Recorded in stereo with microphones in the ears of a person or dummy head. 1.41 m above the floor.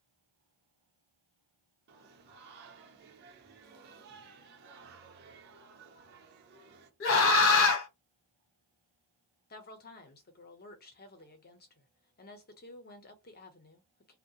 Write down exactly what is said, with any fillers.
Several times the girl lurched heavily against her, and as the two went up the avenue,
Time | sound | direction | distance
1.9 | singing | 45° right (ahead or behind) | 0.9 m
7.0 | a scream | 55° left (ahead or behind) | 0.9 m
9.5 | a woman speaking | 35° left (ahead or behind) | 0.5 m